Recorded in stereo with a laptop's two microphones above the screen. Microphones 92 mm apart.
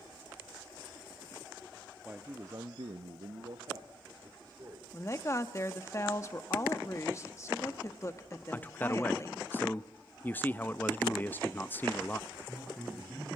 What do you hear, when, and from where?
2.0 s a man speaking: 15° right (ahead or behind), 1.2 m; by 4.8 s 40° right (ahead or behind), 2.5 m
4.9 s a woman speaking: 30° left (ahead or behind), 1.4 m
8.5 s a man speaking: 20° left (ahead or behind), 0.6 m
12.3 s a man speaking: centre (ahead or behind), 9 m